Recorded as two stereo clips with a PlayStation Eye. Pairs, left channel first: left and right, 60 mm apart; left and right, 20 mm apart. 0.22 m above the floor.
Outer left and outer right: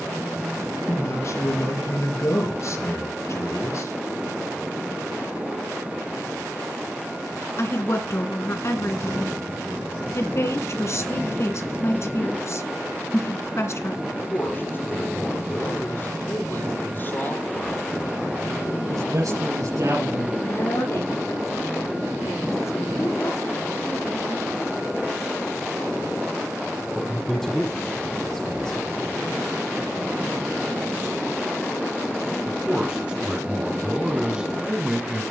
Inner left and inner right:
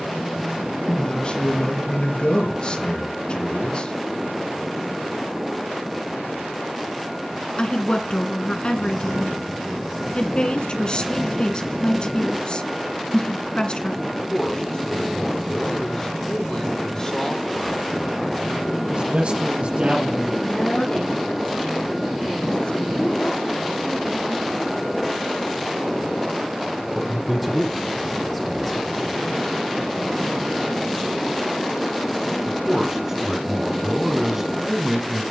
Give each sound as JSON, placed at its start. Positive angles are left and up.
{"t": 0.9, "sound": "a man speaking", "side_deg": 55, "distance_m": 5.0}
{"t": 7.6, "sound": "a woman speaking", "side_deg": 50, "distance_m": 2.5}
{"t": 14.1, "sound": "a man speaking", "side_deg": 30, "distance_m": 6.5}
{"t": 18.9, "sound": "a man speaking", "side_deg": -70, "distance_m": 6.0}
{"t": 20.4, "sound": "a woman speaking", "side_deg": 55, "distance_m": 10.0}
{"t": 26.9, "sound": "a man speaking", "side_deg": 5, "distance_m": 4.5}
{"t": 32.5, "sound": "a man speaking", "side_deg": -20, "distance_m": 2.5}